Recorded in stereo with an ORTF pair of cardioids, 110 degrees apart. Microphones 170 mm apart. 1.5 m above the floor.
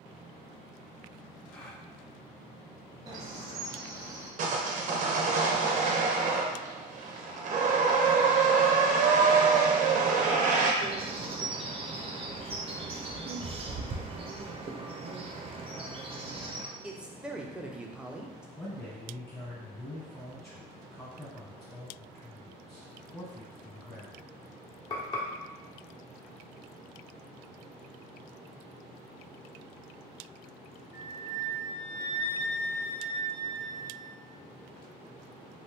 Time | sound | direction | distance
1.5 | a gasp | 5° left | 0.5 m
3.1 | a bird | 20° right | 0.7 m
4.4 | sawing | 55° right | 0.6 m
10.8 | a bird | 35° right | 0.6 m
16.8 | a man speaking | 5° right | 0.5 m
18.6 | a man speaking | 15° left | 1.3 m
24.9 | frying | 30° left | 0.9 m
30.9 | a flute | 50° left | 1.1 m